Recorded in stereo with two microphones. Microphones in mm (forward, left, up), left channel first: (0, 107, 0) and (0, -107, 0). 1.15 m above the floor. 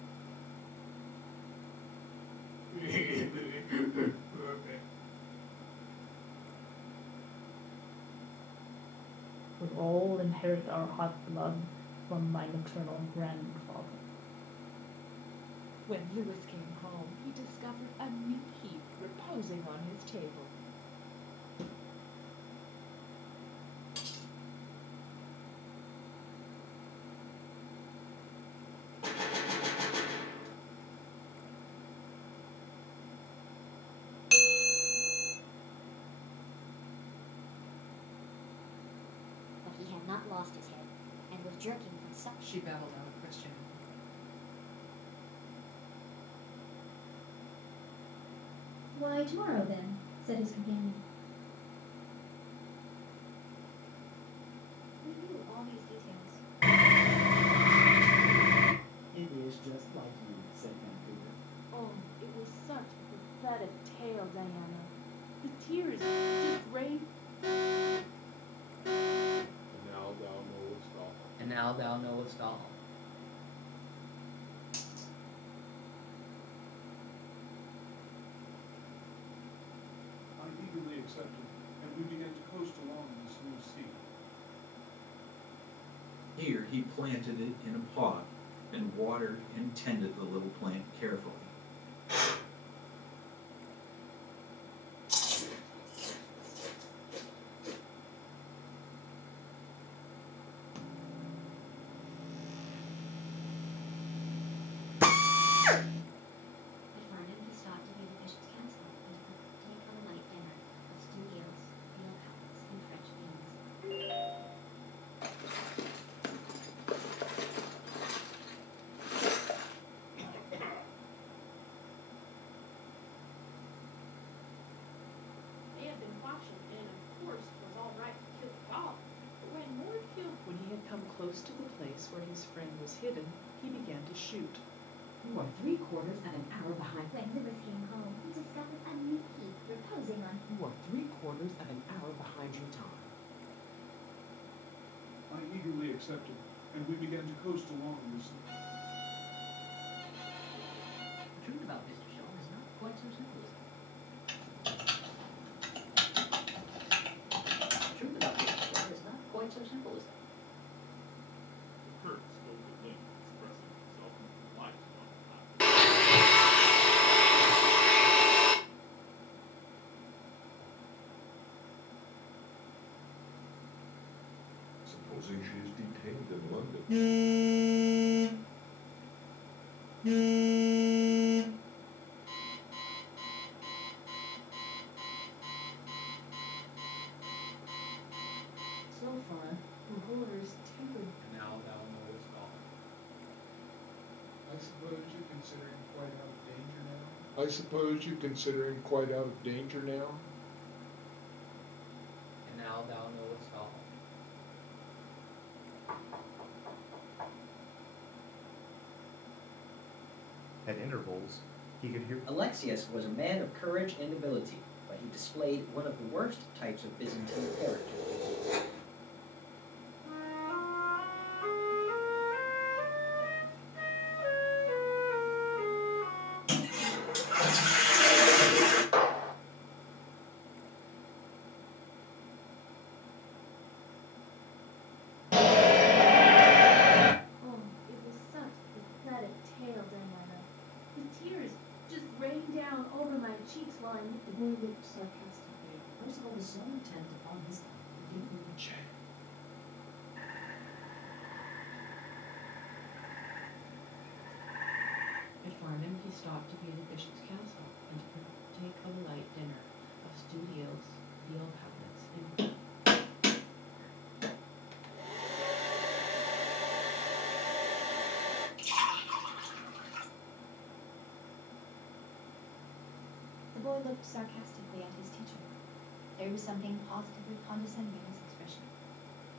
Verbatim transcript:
We all inherit our hot blood from my maternal grandfather. When Lewis came home, he discovered a meat heap reposing on his table. But he had not lost his head, and was jerking from such... She babbled out a question. Why, tomorrow, then, said his companion. We knew all these details. It is just like you, said Vancouver. Oh, it was such a pathetic tale, Diana. The tears just rained. And now thou knowest all. And now thou knowest all. I eagerly accepted, and we began to coast along this new sea. Here he planted it in a pot and watered and tended the little plant carefully. At Vernon, he stopped to hear the bishop's council and to partake of a light dinner of stewed eels, veal cutlets, and French beans. They had been watching, and of course 'twas all right to kill a dog. But when Mort killed... When he had come close to the place where his friend was hidden, he began to shoot. You are three quarters of an hour behind. When Lewis came home, he discovered a meat heap reposing on... You are three quarters of an hour behind your time. I eagerly accepted, and we began to coast along this... The truth about Mister Shaw is not quite so simple, is it? The truth about Mister Shaw is not quite so simple, is it? McCurt spoke at length, expressing himself as delighted on behalf of... Supposing she is detained in London. So far, the horrors tempered. And now thou knowest all. I suppose you consider him quite out of danger now? I suppose you consider him quite out of danger now? And now thou knowest all. At intervals, he could hear... Alexius was a man of courage and ability, but he displayed one of the worst types of Byzantine character. Such a pathetic tale, Diana. The tears just rained down over my cheeks while I knit. The boy looked sarcastically. Percival was so intent upon his thought that he didn't even check. At Farnham, he stopped to hear the bishop's counsel and to partake of a light dinner of stewed eels, veal cutlets, and... The boy looked sarcastically at his teacher. There was something positively condescending in his expression.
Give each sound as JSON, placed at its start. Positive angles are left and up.
{"t": 2.7, "sound": "laughter", "side_deg": -25, "distance_m": 1.9}
{"t": 9.6, "sound": "a woman speaking", "side_deg": -15, "distance_m": 0.6}
{"t": 15.9, "sound": "a woman speaking", "side_deg": -25, "distance_m": 0.7}
{"t": 21.6, "sound": "a thud", "side_deg": -35, "distance_m": 1.5}
{"t": 23.9, "sound": "cutlery clinking", "side_deg": -50, "distance_m": 1.5}
{"t": 29.0, "sound": "a gunshot", "side_deg": -25, "distance_m": 1.5}
{"t": 34.3, "sound": "a bell", "side_deg": 0, "distance_m": 1.4}
{"t": 39.6, "sound": "a woman speaking", "side_deg": -30, "distance_m": 0.6}
{"t": 42.4, "sound": "a woman speaking", "side_deg": -50, "distance_m": 3.5}
{"t": 49.0, "sound": "a woman speaking", "side_deg": -80, "distance_m": 0.9}
{"t": 55.0, "sound": "a woman speaking", "side_deg": -50, "distance_m": 2.5}
{"t": 56.6, "sound": "a bird", "side_deg": 65, "distance_m": 0.9}
{"t": 59.1, "sound": "a man speaking", "side_deg": -55, "distance_m": 1.1}
{"t": 61.7, "sound": "a woman speaking", "side_deg": 25, "distance_m": 0.8}
{"t": 66.0, "sound": "an alarm", "side_deg": -60, "distance_m": 1.8}
{"t": 69.7, "sound": "a man speaking", "side_deg": -25, "distance_m": 3.5}
{"t": 71.4, "sound": "a man speaking", "side_deg": -55, "distance_m": 0.9}
{"t": 74.7, "sound": "a dropped coin", "side_deg": -45, "distance_m": 0.8}
{"t": 80.4, "sound": "a man speaking", "side_deg": -30, "distance_m": 2.5}
{"t": 86.4, "sound": "a man speaking", "side_deg": -65, "distance_m": 1.5}
{"t": 92.1, "sound": "breathing", "side_deg": -55, "distance_m": 1.8}
{"t": 95.1, "sound": "chewing", "side_deg": -50, "distance_m": 3.0}
{"t": 100.8, "sound": "a microwave", "side_deg": -35, "distance_m": 0.8}
{"t": 105.0, "sound": "a drill", "side_deg": -10, "distance_m": 0.6}
{"t": 106.9, "sound": "a woman speaking", "side_deg": -65, "distance_m": 1.9}
{"t": 113.8, "sound": "a ringtone", "side_deg": -35, "distance_m": 3.5}
{"t": 115.2, "sound": "dishes clattering", "side_deg": 55, "distance_m": 0.6}
{"t": 120.2, "sound": "a cough", "side_deg": -50, "distance_m": 3.0}
{"t": 125.8, "sound": "a woman speaking", "side_deg": -55, "distance_m": 3.0}
{"t": 130.4, "sound": "a woman speaking", "side_deg": 5, "distance_m": 0.9}
{"t": 135.2, "sound": "a woman speaking", "side_deg": -70, "distance_m": 1.5}
{"t": 137.1, "sound": "a woman speaking", "side_deg": -60, "distance_m": 0.8}
{"t": 140.5, "sound": "a woman speaking", "side_deg": 20, "distance_m": 0.6}
{"t": 145.3, "sound": "a man speaking", "side_deg": -40, "distance_m": 2.5}
{"t": 148.4, "sound": "a violin", "side_deg": -25, "distance_m": 3.0}
{"t": 151.3, "sound": "a man speaking", "side_deg": -35, "distance_m": 3.5}
{"t": 154.3, "sound": "typing on a keyboard", "side_deg": -20, "distance_m": 0.9}
{"t": 157.9, "sound": "a man speaking", "side_deg": -30, "distance_m": 2.0}
{"t": 161.8, "sound": "a man speaking", "side_deg": -40, "distance_m": 1.1}
{"t": 165.6, "sound": "a blender", "side_deg": 5, "distance_m": 0.8}
{"t": 170.6, "sound": "a whoosh", "side_deg": 35, "distance_m": 0.9}
{"t": 174.9, "sound": "a man speaking", "side_deg": -50, "distance_m": 1.5}
{"t": 176.9, "sound": "a phone buzzing", "side_deg": -50, "distance_m": 2.5}
{"t": 182.3, "sound": "an alarm clock", "side_deg": -50, "distance_m": 1.9}
{"t": 188.9, "sound": "a woman speaking", "side_deg": -55, "distance_m": 1.2}
{"t": 191.2, "sound": "a man speaking", "side_deg": -80, "distance_m": 2.0}
{"t": 194.5, "sound": "a man speaking", "side_deg": -70, "distance_m": 1.8}
{"t": 197.4, "sound": "a man speaking", "side_deg": -30, "distance_m": 0.7}
{"t": 202.5, "sound": "a man speaking", "side_deg": -60, "distance_m": 2.5}
{"t": 205.9, "sound": "knocking", "side_deg": -25, "distance_m": 1.8}
{"t": 210.7, "sound": "a man speaking", "side_deg": -10, "distance_m": 0.7}
{"t": 212.3, "sound": "a man speaking", "side_deg": -10, "distance_m": 1.7}
{"t": 217.1, "sound": "keys jangling", "side_deg": -60, "distance_m": 1.4}
{"t": 220.0, "sound": "a flute", "side_deg": -15, "distance_m": 2.5}
{"t": 226.5, "sound": "a toilet flushing", "side_deg": -40, "distance_m": 3.5}
{"t": 228.9, "sound": "a gunshot", "side_deg": -25, "distance_m": 1.4}
{"t": 235.3, "sound": "a shout", "side_deg": -40, "distance_m": 1.3}
{"t": 237.4, "sound": "a woman speaking", "side_deg": -55, "distance_m": 2.0}
{"t": 244.2, "sound": "a woman speaking", "side_deg": -30, "distance_m": 2.5}
{"t": 245.9, "sound": "a man speaking", "side_deg": -55, "distance_m": 3.0}
{"t": 248.6, "sound": "whispering", "side_deg": -30, "distance_m": 1.1}
{"t": 250.2, "sound": "a bird", "side_deg": -50, "distance_m": 3.0}
{"t": 255.4, "sound": "a woman speaking", "side_deg": -60, "distance_m": 2.5}
{"t": 262.4, "sound": "hammering", "side_deg": -45, "distance_m": 1.7}
{"t": 264.7, "sound": "a hair dryer", "side_deg": -30, "distance_m": 0.6}
{"t": 268.6, "sound": "a splash", "side_deg": -30, "distance_m": 2.5}
{"t": 273.5, "sound": "a woman speaking", "side_deg": -35, "distance_m": 2.0}